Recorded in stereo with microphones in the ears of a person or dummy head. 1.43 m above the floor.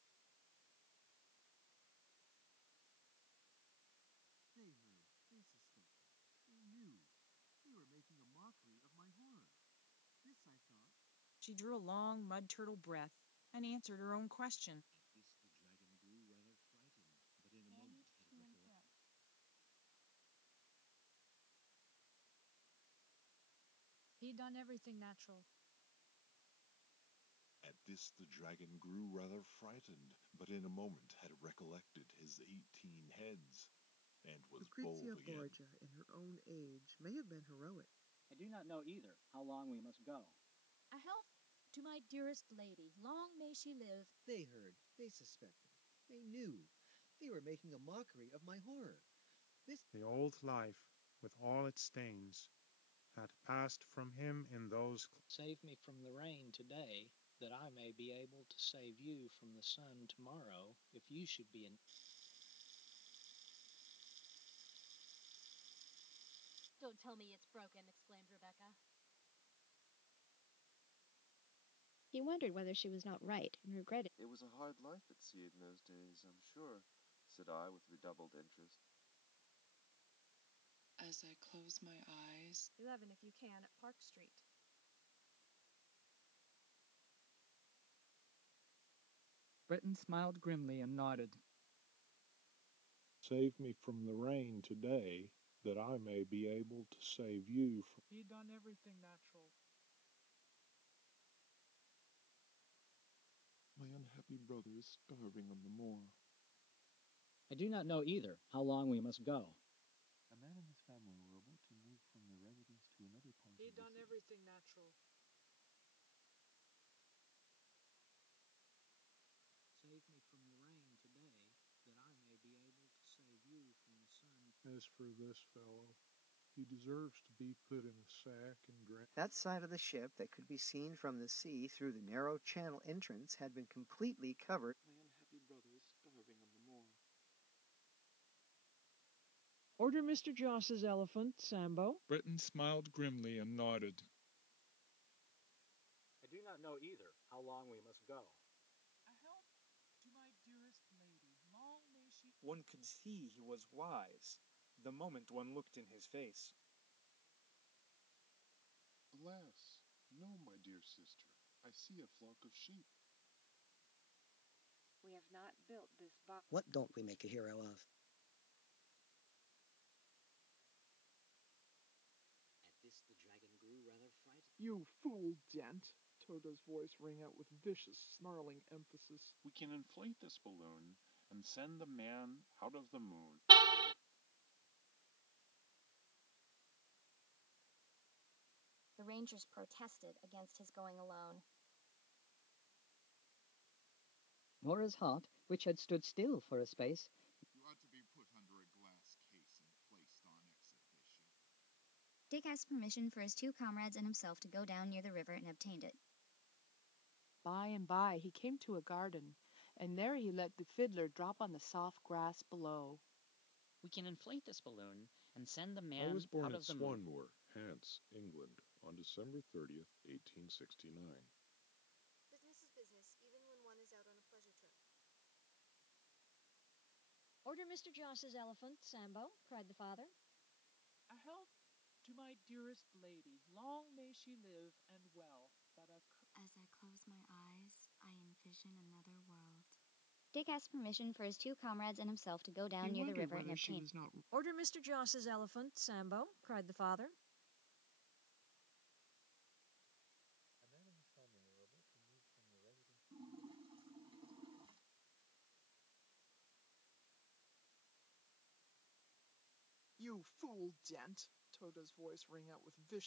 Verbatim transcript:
Hey, man, face is simple. Hey, you. You were making a mockery of my horn. This, I thought. She drew a long mud turtle breath and answered her own question. This the dragon grew rather frightened, but in a moment he recollected. He'd done everything natural. At this the dragon grew rather frightened, but in a moment had recollected his eighteen heads, and was bold again. Lucrezia Borgia, in her own age, may have been heroic. I do not know either how long we must go. A health to my dearest lady. Long may she live. They heard. They suspected. They knew. They were making a mockery of my horror. This the old life, with all its stains, had passed from him in those... Save me from the rain today, that I may be able to save you from the sun tomorrow, if you should be in... Don't tell me it's broken, exclaimed Rebecca. He wondered whether she was not right, and regretted. It was a hard life at sea in those days, I'm sure, said I with redoubled interest. As I close my eyes... Eleven, if you can, at Park Street. Breton smiled grimly and nodded. Save me from the rain today, that I may be able to save you from... He'd done everything natural. My unhappy brother is starving on the moor. I do not know either how long we must go. A man and his family were about to move from their residence to another part of the city. He'd done everything natural. Save me from the rain today, that I may be able to save you from the sun. As for this fellow, he deserves to be put in a sack and drowned. That side of the ship that could be seen from the sea through the narrow channel entrance had been completely covered. My unhappy brother is starving on the moor. Order Mister Joss's elephant, Sambo. Breton smiled grimly and nodded. I do not know either how long we must go. A health to my dearest lady. Long may she... One could see he was wise, the moment one looked in his face. Alas, no, my dear sister. I see a flock of sheep. We have not built this box. What don't we make a hero of? This the dragon grew rather frightened. You fool, Dent! Toto's voice rang out with vicious, snarling emphasis. We can inflate this balloon and send the man out of the moon. The Rangers protested against his going alone. Nora's heart, which had stood still for a space... You ought to be put under a glass case and placed on exhibition. Dick asked permission for his two comrades and himself to go down near the river and obtained it. By and by he came to a garden, and there he let the fiddler drop on the soft grass below. We can inflate this balloon and send the man out of the moon. I was born at Swanmoor, Hants, England, on December thirtieth, eighteen sixty-nine. Business is business, even when one is out on a pleasure trip. Order Mister Joss's elephant, Sambo, cried the father. A health to my dearest lady. Long may she live and well. But a... As I close my eyes, I envision another world. Dick asked permission for his two comrades and himself to go down he near the river and obtain... Not... Order Mister Joss's elephant, Sambo, cried the father. A man and his family were about to move from the residence. You fool, Dent! Toto's voice rang out with vicious...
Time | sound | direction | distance
4.5 | a man speaking | 80° right | ?
11.4 | a woman speaking | 55° left (ahead or behind) | ?
14.9 | a man speaking | 40° right (ahead or behind) | ?
17.7 | a woman speaking | 35° right (ahead or behind) | ?
24.2 | a woman speaking | 80° right | ?
27.6 | a man speaking | 30° left (ahead or behind) | ?
34.6 | a woman speaking | 20° right (ahead or behind) | ?
38.3 | a man speaking | 10° right (ahead or behind) | ?
40.9 | a woman speaking | 65° right (ahead or behind) | ?
44.3 | a man speaking | 40° right (ahead or behind) | ?
49.9 | a man speaking | 60° left (ahead or behind) | ?
55.3 | a man speaking | 35° left (ahead or behind) | ?
61.9 | a running tap | 45° right (ahead or behind) | ?
66.8 | a woman speaking | 10° right (ahead or behind) | ?
72.1 | a woman speaking | 45° left (ahead or behind) | ?
74.2 | a man speaking | 20° left (ahead or behind) | ?
81.0 | a woman speaking | 45° right (ahead or behind) | ?
82.8 | a woman speaking | 85° right | ?
89.7 | a man speaking | 55° right (ahead or behind) | ?
93.2 | a man speaking | 35° right (ahead or behind) | ?
98.1 | a woman speaking | 10° right (ahead or behind) | ?
103.8 | a man speaking | 50° left (ahead or behind) | ?
107.5 | a man speaking | 30° left (ahead or behind) | ?
110.3 | a man speaking | 15° right (ahead or behind) | ?
113.6 | a woman speaking | 85° right | ?
119.8 | a man speaking | 60° right (ahead or behind) | ?
124.6 | a man speaking | 75° right (ahead or behind) | ?
129.2 | a man speaking | 15° right (ahead or behind) | ?
134.8 | a man speaking | centre (ahead or behind) | ?
139.8 | a woman speaking | 45° right (ahead or behind) | ?
142.1 | a man speaking | 50° left (ahead or behind) | ?
146.2 | a man speaking | 15° left (ahead or behind) | ?
149.1 | a woman speaking | 60° right (ahead or behind) | ?
152.4 | a man speaking | 35° right (ahead or behind) | ?
159.1 | a man speaking | 25° right (ahead or behind) | ?
165.0 | a woman speaking | 5° right (ahead or behind) | ?
166.5 | a man speaking | 70° left (ahead or behind) | ?
172.6 | a man speaking | 55° right (ahead or behind) | ?
174.6 | a woman speaking | 10° right (ahead or behind) | ?
179.4 | a man speaking | 25° right (ahead or behind) | ?
183.5 | a car horn | 20° right (ahead or behind) | ?
189.0 | a woman speaking | 25° right (ahead or behind) | ?
194.6 | a man speaking | 40° left (ahead or behind) | ?
197.5 | a man speaking | 55° right (ahead or behind) | ?
202.3 | a woman speaking | 50° left (ahead or behind) | ?
207.4 | a woman speaking | 30° left (ahead or behind) | ?
213.8 | a man speaking | 30° left (ahead or behind) | ?
216.0 | a man speaking | 55° left (ahead or behind) | ?
222.3 | a woman speaking | 75° right (ahead or behind) | ?
227.4 | a woman speaking | 25° left (ahead or behind) | ?
231.1 | a woman speaking | 5° right (ahead or behind) | ?
236.3 | a woman speaking | 5° left (ahead or behind) | ?
240.3 | a woman speaking | 20° left (ahead or behind) | ?
242.8 | a woman speaking | 50° right (ahead or behind) | ?
244.3 | a woman speaking | 70° right (ahead or behind) | ?
250.6 | a man speaking | 45° right (ahead or behind) | ?
253.1 | a splash | 25° right (ahead or behind) | ?
260.0 | a woman speaking | centre (ahead or behind) | ?